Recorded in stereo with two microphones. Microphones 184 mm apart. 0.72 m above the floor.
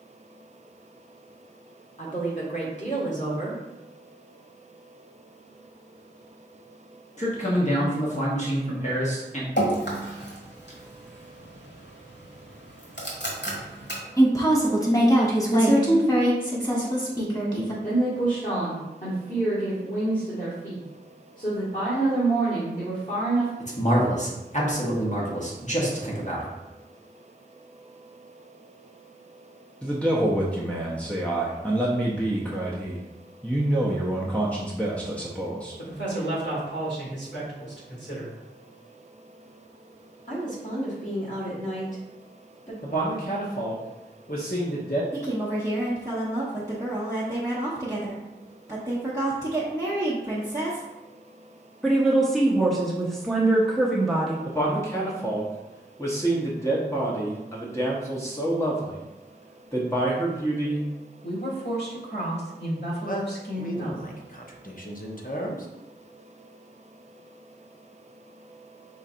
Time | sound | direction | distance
2.0 | a woman speaking | 40° left (ahead or behind) | 1.5 m
7.2 | a man speaking | 40° left (ahead or behind) | 1.0 m
9.6 | dripping | 75° left (ahead or behind) | 1.5 m
14.2 | a woman speaking | 20° left (ahead or behind) | 1.0 m
15.5 | a woman speaking | 25° left (ahead or behind) | 1.6 m
17.8 | a woman speaking | 45° left (ahead or behind) | 1.7 m
23.6 | a man speaking | 40° left (ahead or behind) | 1.3 m
29.8 | a man speaking | 5° left (ahead or behind) | 0.7 m
35.8 | a man speaking | 75° left (ahead or behind) | 1.9 m
40.3 | a woman speaking | 45° left (ahead or behind) | 1.7 m
42.8 | a man speaking | 55° left (ahead or behind) | 0.8 m
45.1 | a woman speaking | 15° right (ahead or behind) | 0.9 m
51.8 | a woman speaking | centre (ahead or behind) | 0.8 m
54.5 | a man speaking | 15° left (ahead or behind) | 0.8 m
61.2 | a woman speaking | 65° left (ahead or behind) | 1.6 m
63.0 | a man speaking | 50° left (ahead or behind) | 0.8 m